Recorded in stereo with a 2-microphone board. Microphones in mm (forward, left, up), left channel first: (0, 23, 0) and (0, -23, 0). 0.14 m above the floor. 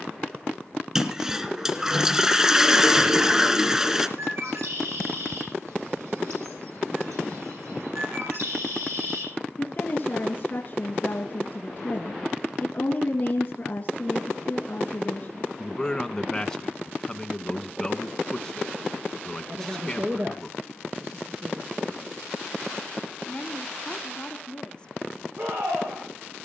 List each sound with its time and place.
0.9 s a toilet flushing: 15° right (ahead or behind), 2.5 m
4.2 s a bird: 80° right, 7 m
9.6 s a woman speaking: 30° left (ahead or behind), 2.5 m
15.6 s a man speaking: 10° left (ahead or behind), 1.3 m
19.5 s a woman speaking: 60° right (ahead or behind), 2.5 m
23.2 s a woman speaking: 20° left (ahead or behind), 1.6 m
25.4 s a scream: 65° right (ahead or behind), 6.5 m